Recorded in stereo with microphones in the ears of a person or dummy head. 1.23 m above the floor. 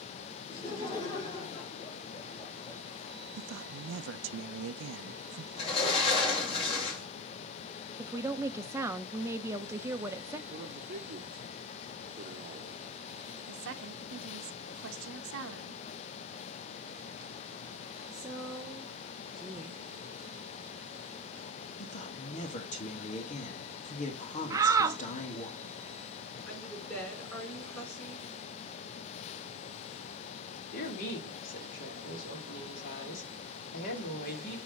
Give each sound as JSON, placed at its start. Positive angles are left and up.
{"t": 0.5, "sound": "laughter", "side_deg": 25, "distance_m": 4.0}
{"t": 3.4, "sound": "a woman speaking", "side_deg": -70, "distance_m": 0.6}
{"t": 5.5, "sound": "a sliding door", "side_deg": 35, "distance_m": 3.0}
{"t": 8.0, "sound": "a woman speaking", "side_deg": -10, "distance_m": 0.7}
{"t": 10.5, "sound": "a man speaking", "side_deg": -45, "distance_m": 1.3}
{"t": 13.5, "sound": "a woman speaking", "side_deg": -65, "distance_m": 1.0}
{"t": 18.1, "sound": "a woman speaking", "side_deg": 0, "distance_m": 1.1}
{"t": 21.8, "sound": "a woman speaking", "side_deg": 35, "distance_m": 1.8}
{"t": 24.5, "sound": "a shout", "side_deg": -15, "distance_m": 0.7}
{"t": 26.5, "sound": "a woman speaking", "side_deg": 15, "distance_m": 4.5}
{"t": 30.7, "sound": "a woman speaking", "side_deg": 50, "distance_m": 2.5}